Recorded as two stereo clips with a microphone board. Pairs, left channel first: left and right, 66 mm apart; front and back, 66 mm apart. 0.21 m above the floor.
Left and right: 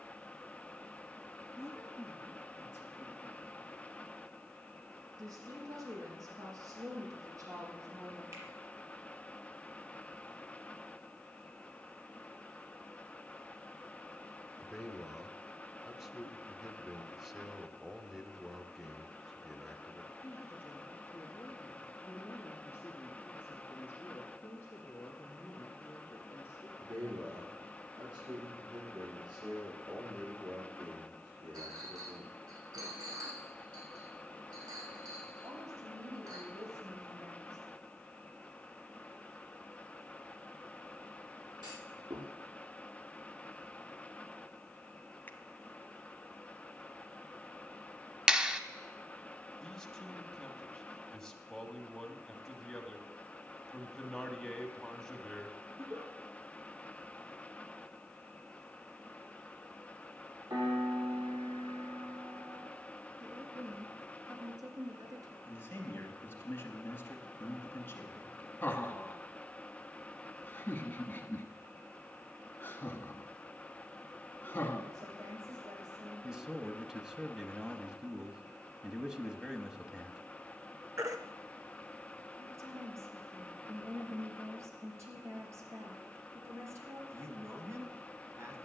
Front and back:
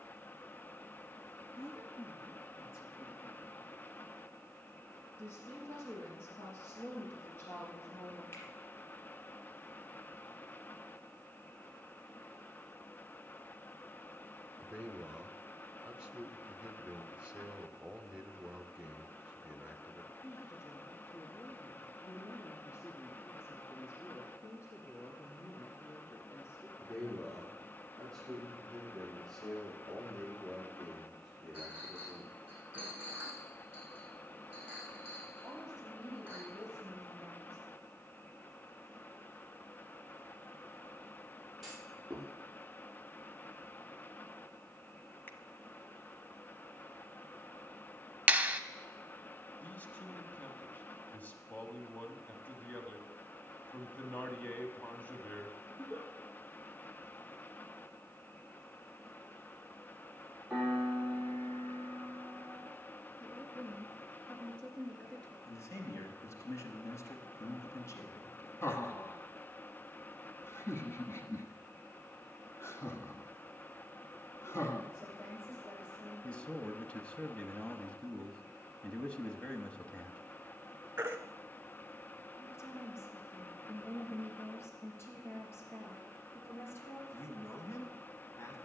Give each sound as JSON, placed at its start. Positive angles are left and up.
{"t": 1.6, "sound": "a woman speaking", "azimuth_deg": 10, "distance_m": 3.0}
{"t": 5.2, "sound": "a woman speaking", "azimuth_deg": -55, "distance_m": 6.5}
{"t": 8.3, "sound": "a finger snap", "azimuth_deg": -50, "distance_m": 4.0}
{"t": 14.6, "sound": "a man speaking", "azimuth_deg": -160, "distance_m": 1.0}
{"t": 20.2, "sound": "a woman speaking", "azimuth_deg": 35, "distance_m": 1.9}
{"t": 26.8, "sound": "a man speaking", "azimuth_deg": -80, "distance_m": 8.5}
{"t": 31.5, "sound": "a clink", "azimuth_deg": -110, "distance_m": 7.5}
{"t": 35.4, "sound": "a woman speaking", "azimuth_deg": -105, "distance_m": 7.0}
{"t": 41.6, "sound": "a clunk", "azimuth_deg": -90, "distance_m": 3.5}
{"t": 45.3, "sound": "a finger snap", "azimuth_deg": 45, "distance_m": 1.0}
{"t": 48.3, "sound": "a clap", "azimuth_deg": -150, "distance_m": 0.8}
{"t": 49.6, "sound": "a man speaking", "azimuth_deg": 15, "distance_m": 1.4}
{"t": 55.7, "sound": "a giggle", "azimuth_deg": -55, "distance_m": 5.0}
{"t": 60.5, "sound": "a piano", "azimuth_deg": -90, "distance_m": 6.0}
{"t": 63.2, "sound": "a woman speaking", "azimuth_deg": -70, "distance_m": 3.0}
{"t": 65.5, "sound": "a man speaking", "azimuth_deg": 35, "distance_m": 2.0}
{"t": 68.6, "sound": "laughter", "azimuth_deg": 35, "distance_m": 1.6}
{"t": 74.9, "sound": "a woman speaking", "azimuth_deg": -100, "distance_m": 7.5}
{"t": 76.2, "sound": "a man speaking", "azimuth_deg": -30, "distance_m": 1.0}
{"t": 81.0, "sound": "a baby crying", "azimuth_deg": -125, "distance_m": 1.2}
{"t": 82.4, "sound": "a woman speaking", "azimuth_deg": -50, "distance_m": 4.5}
{"t": 87.1, "sound": "a man speaking", "azimuth_deg": -45, "distance_m": 2.5}